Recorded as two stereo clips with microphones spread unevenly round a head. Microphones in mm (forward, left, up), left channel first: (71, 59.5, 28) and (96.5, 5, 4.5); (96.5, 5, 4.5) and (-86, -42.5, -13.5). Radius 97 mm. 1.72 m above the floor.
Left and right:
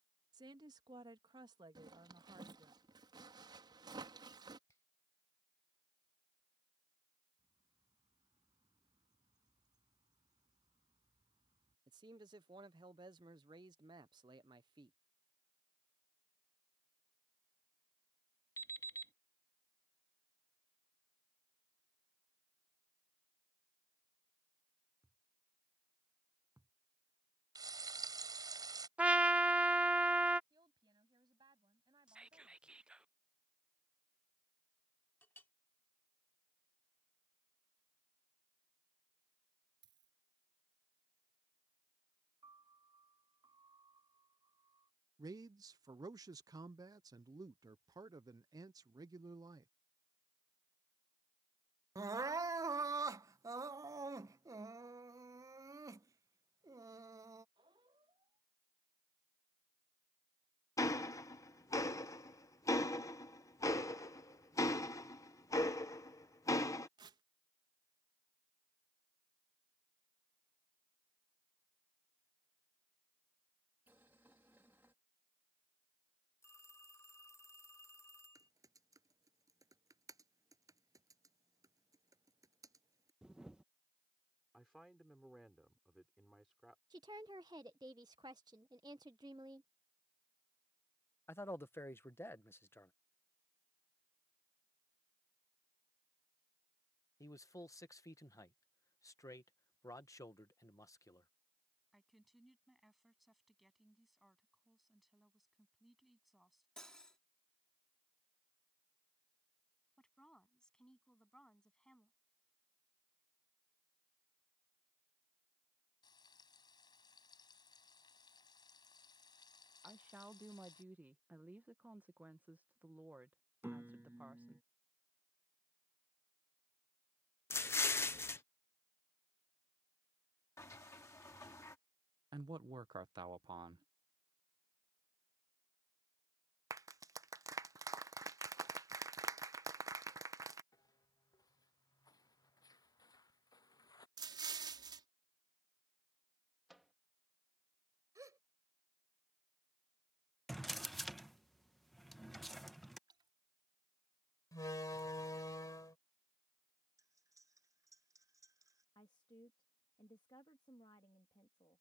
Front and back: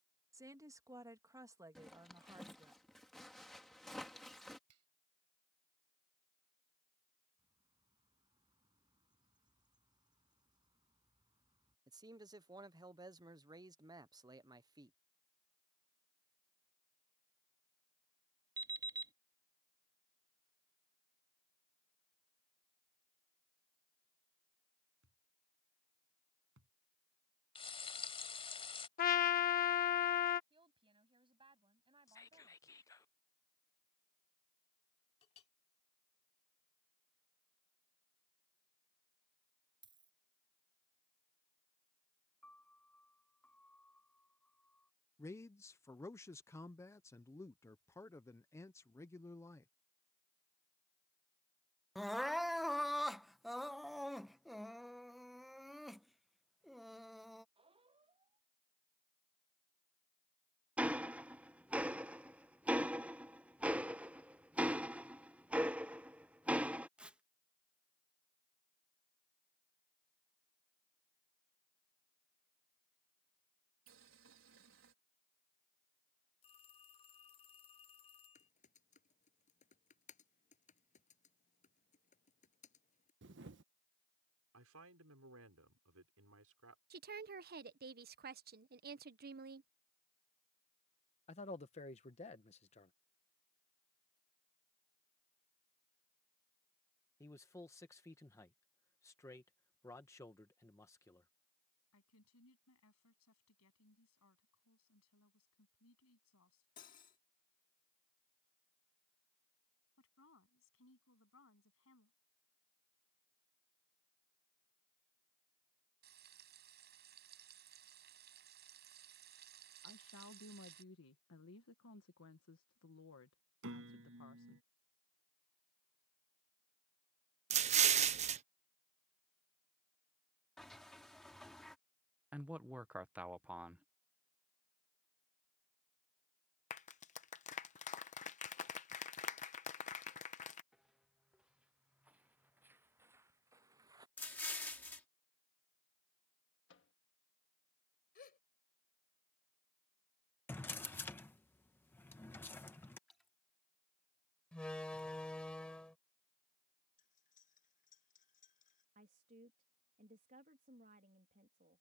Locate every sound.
0.3 s a woman speaking: 90° right
1.8 s a zipper: 70° right
4.7 s a finger snap: 175° right
7.4 s a bird: 95° right
11.9 s a man speaking: 95° right
18.6 s an alarm clock: 120° left
25.0 s a thud: 145° right
27.6 s frying: 45° right
29.0 s a trumpet: 15° left
30.5 s a woman speaking: 100° right
32.1 s whispering: 40° left
35.2 s a clink: 75° left
39.8 s a dropped coin: 100° right
42.4 s a piano: 70° right
45.2 s a man speaking: 50° right
52.0 s crying: 65° right
57.5 s a squeak: 105° right
60.8 s ticking: 110° left
67.0 s tearing paper: 80° right
73.9 s boiling: 145° right
76.4 s a phone ringing: 80° left
78.3 s typing on a keyboard: 35° right
83.2 s a camera shutter: 165° right
84.5 s a woman speaking: 160° right
86.9 s a woman speaking: 130° right
91.3 s a man speaking: 70° left
97.2 s a man speaking: 90° left
101.9 s a woman speaking: 25° left
106.8 s cutlery clinking: 50° left
110.0 s a woman speaking: 40° left
116.0 s frying: 150° left
119.8 s a woman speaking: 5° left
123.6 s a piano: 150° right
127.5 s an explosion: 140° left
130.6 s a sliding door: 100° left
132.3 s a man speaking: 80° right
136.7 s a clap: 30° right
140.7 s footsteps: 105° left; by 144.1 s 120° left
144.2 s an explosion: 60° right
146.7 s a microwave: 35° left
148.2 s a gasp: 25° right
150.5 s a drawer: 75° left
153.1 s a splash: 75° right
154.5 s a door slam: 100° left
157.0 s cutlery clinking: 35° right
158.9 s a woman speaking: 140° left